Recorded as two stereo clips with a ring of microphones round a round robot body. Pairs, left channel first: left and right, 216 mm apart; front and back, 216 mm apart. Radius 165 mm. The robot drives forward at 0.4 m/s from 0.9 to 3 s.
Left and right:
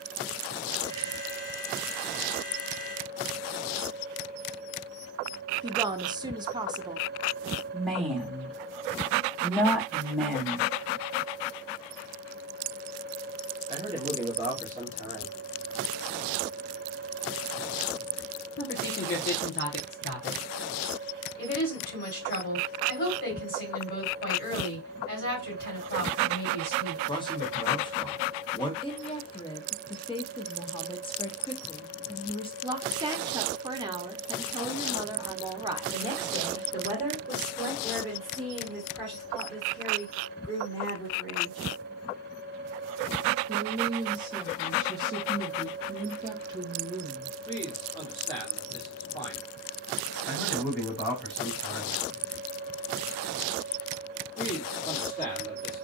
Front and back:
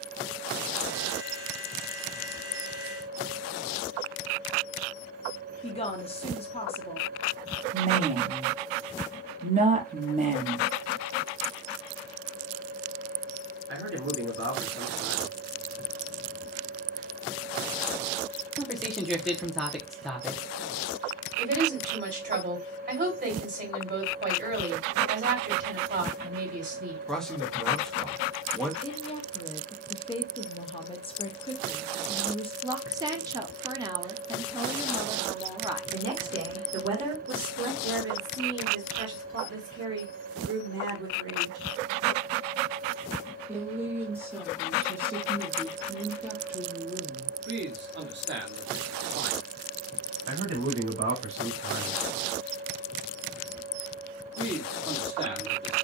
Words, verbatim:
Be gone as soon as possible. Man, not men. I heard him moving about for some time. Conversation drifted from topic to topic. If it isn't too much trouble, I hope they can sing them both quite early, as after ten o'clock they may be asleep. Crossing the Penobscot. What? In Yathrib, the faith of Muhammad spread quickly, and Noor's flock stand shut for an hour and told her mother I'm all right. The next day, the weather was splendid, but seeing his precious spotless Harry grew mad with rage. The million servants who submitted moved up to her room. Please understand that this is fine. I heard him moving about for some time. Please understand that this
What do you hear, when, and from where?
5.6 s a woman speaking: 35° right, 0.6 m
7.7 s a woman speaking: 175° left, 1.0 m
13.7 s a man speaking: 160° right, 1.9 m
18.6 s a man speaking: 90° left, 0.9 m
21.4 s a woman speaking: 145° left, 2.5 m
27.1 s a man speaking: 85° left, 1.1 m
28.8 s a woman speaking: 45° left, 0.9 m
32.6 s a woman speaking: 130° right, 0.6 m
35.9 s a woman speaking: 160° left, 1.8 m
37.8 s a woman speaking: 165° left, 1.6 m
43.5 s a woman speaking: 120° right, 1.0 m
47.5 s a man speaking: 160° left, 1.2 m
50.3 s a man speaking: 170° left, 2.5 m
54.4 s a man speaking: 125° left, 1.7 m